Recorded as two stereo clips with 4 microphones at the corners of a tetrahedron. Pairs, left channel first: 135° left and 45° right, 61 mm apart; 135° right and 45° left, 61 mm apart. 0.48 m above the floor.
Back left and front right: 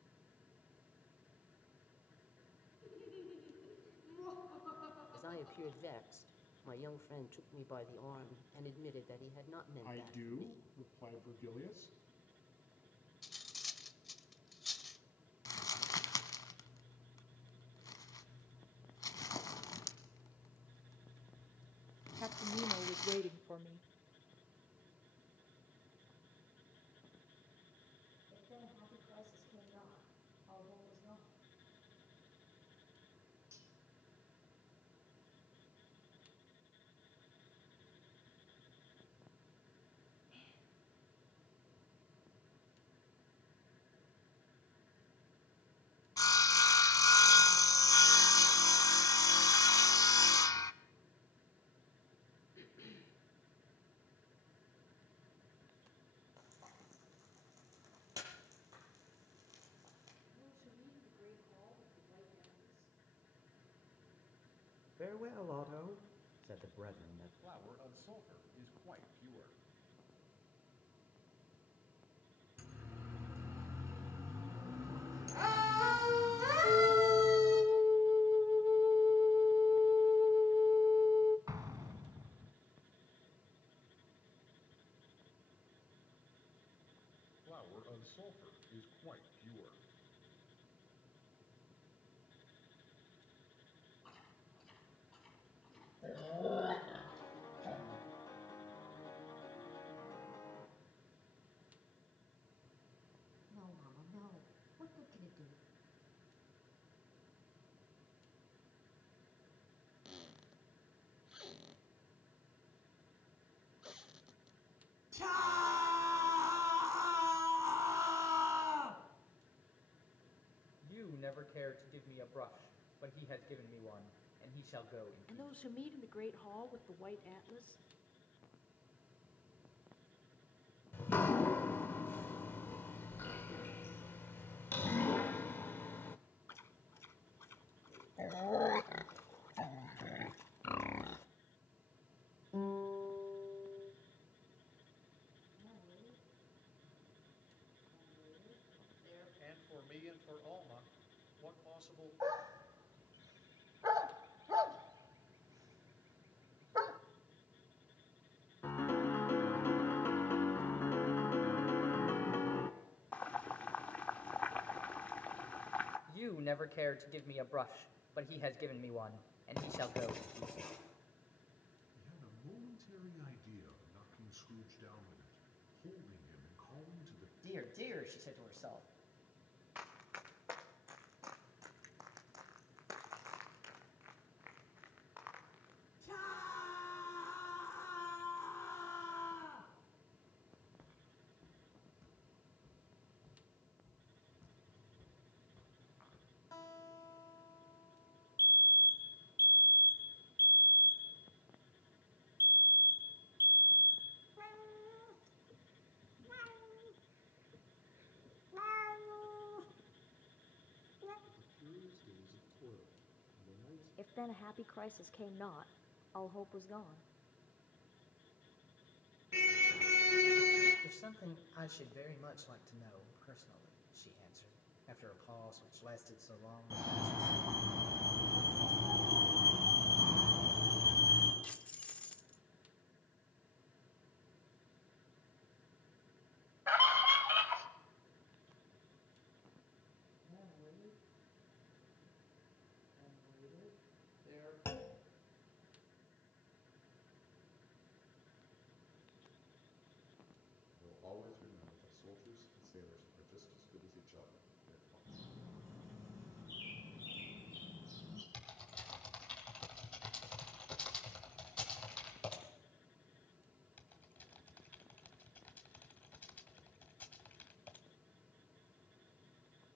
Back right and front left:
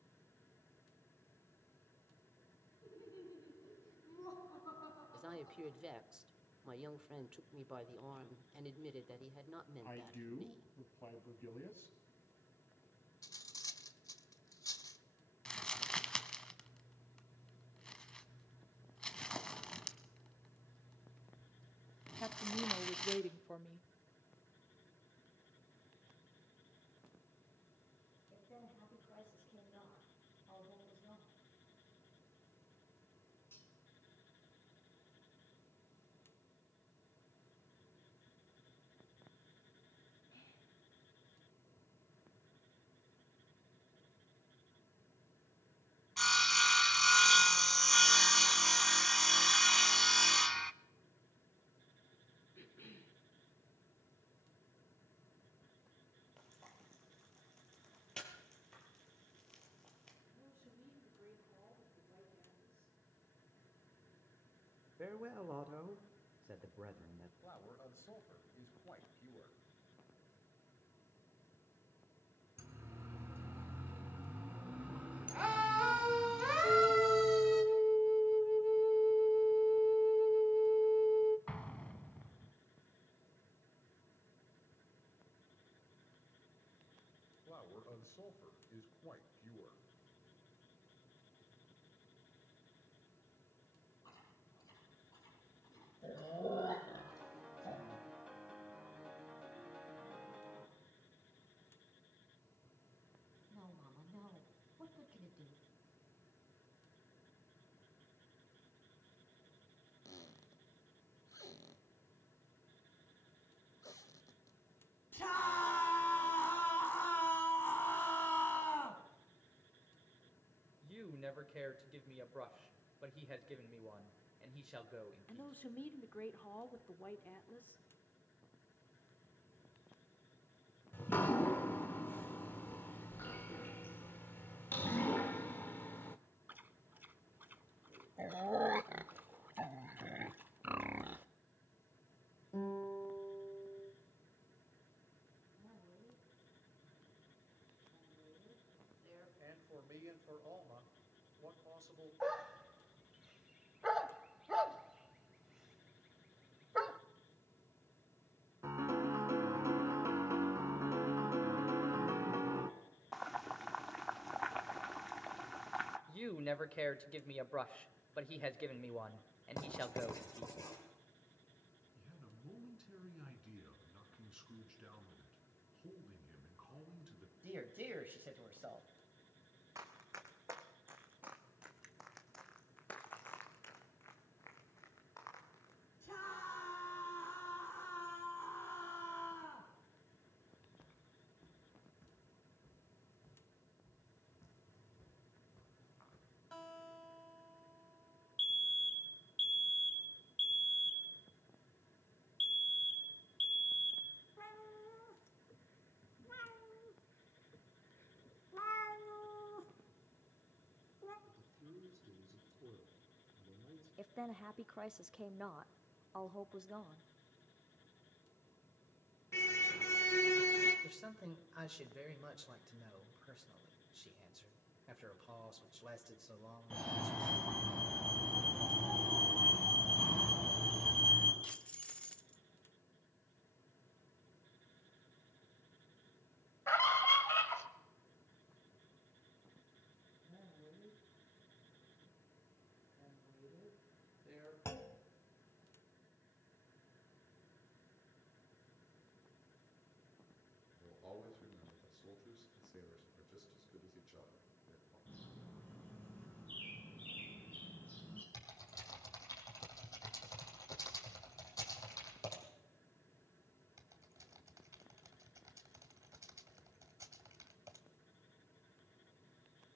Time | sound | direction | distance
2.8 | laughter | 140° right | 5.5 m
5.1 | a woman speaking | 120° left | 1.4 m
9.8 | a man speaking | straight behind | 3 m
13.2 | cutlery clinking | 135° right | 1.0 m
15.4 | crumpling | 150° left | 1.2 m
22.2 | a woman speaking | 60° right | 0.8 m
28.3 | a woman speaking | 75° right | 9.5 m
33.5 | cutlery clinking | 80° right | 3.5 m
40.3 | whispering | 125° right | 5 m
46.2 | sawing | 140° left | 0.8 m
52.5 | a cough | 175° left | 4.5 m
56.4 | frying | 55° right | 6 m
60.3 | a man speaking | 5° right | 10 m
65.0 | a man speaking | 10° right | 1.3 m
67.4 | a man speaking | 90° right | 2.5 m
72.6 | a siren | 5° left | 4 m
76.6 | a flute | 70° right | 0.7 m
81.5 | an explosion | 65° right | 1.6 m
87.5 | a man speaking | 170° right | 2.5 m
94.0 | chewing | 135° right | 8 m
97.0 | a piano | 120° left | 3.5 m
103.5 | a woman speaking | 25° right | 4 m
110.0 | a squeak | 120° right | 1.0 m
115.1 | a scream | 80° right | 4 m
120.8 | a man speaking | 125° left | 1.5 m
125.3 | a man speaking | 175° right | 1.4 m
130.9 | dripping | straight behind | 1.1 m
136.5 | chewing | 100° left | 0.5 m
142.5 | a guitar | 90° right | 4 m
145.5 | a woman speaking | 15° right | 5.5 m
149.4 | a man speaking | 30° left | 2.5 m
152.2 | a dog barking | 35° right | 0.9 m
158.6 | a piano | 85° left | 1.6 m
163.1 | boiling | 135° left | 1.2 m
166.1 | a man speaking | 160° left | 1.5 m
169.6 | writing | 150° right | 7 m
172.0 | a man speaking | 30° right | 4.5 m
177.4 | a man speaking | 10° right | 3 m
179.8 | running footsteps | 15° left | 3 m
186.0 | a scream | 175° right | 4.5 m
190.4 | footsteps | 65° right | 7 m
196.5 | a guitar | 145° left | 4 m
198.4 | a fire alarm | 50° right | 3.5 m
204.4 | a cat meowing | 90° right | 1.4 m
211.3 | a man speaking | 10° left | 5.5 m
214.0 | a woman speaking | 110° left | 0.8 m
219.3 | a car horn | 90° right | 4 m
220.8 | a man speaking | 125° left | 2 m
226.7 | a fire alarm | 60° right | 6 m
231.4 | keys jangling | 175° left | 0.7 m
236.7 | a scream | 95° right | 2.5 m
240.2 | a woman speaking | 30° right | 8.5 m
244.7 | a clunk | 175° right | 1.3 m
250.8 | a man speaking | 35° right | 9 m
255.1 | a bird | 70° right | 7 m
258.3 | typing on a keyboard | 150° right | 5 m
263.8 | typing on a keyboard | 75° left | 1.3 m